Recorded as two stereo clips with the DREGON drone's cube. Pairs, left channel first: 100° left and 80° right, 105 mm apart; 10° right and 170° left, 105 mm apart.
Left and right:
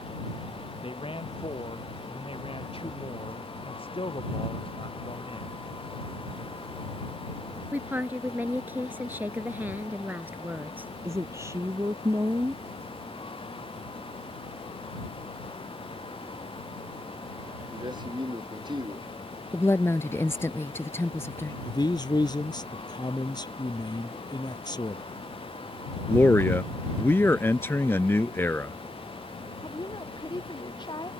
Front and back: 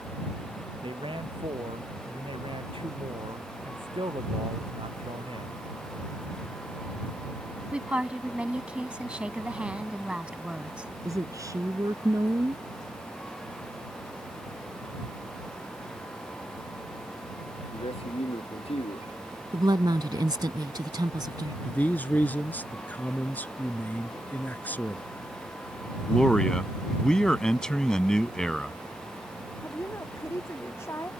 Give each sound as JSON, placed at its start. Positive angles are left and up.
{"t": 0.8, "sound": "a man speaking", "azimuth_deg": 135}
{"t": 7.7, "sound": "a woman speaking", "azimuth_deg": -125}
{"t": 11.1, "sound": "a woman speaking", "azimuth_deg": -140}
{"t": 17.7, "sound": "a man speaking", "azimuth_deg": -35}
{"t": 19.5, "sound": "a woman speaking", "azimuth_deg": 155}
{"t": 21.6, "sound": "a man speaking", "azimuth_deg": 60}
{"t": 26.1, "sound": "a man speaking", "azimuth_deg": 65}
{"t": 29.6, "sound": "a woman speaking", "azimuth_deg": 55}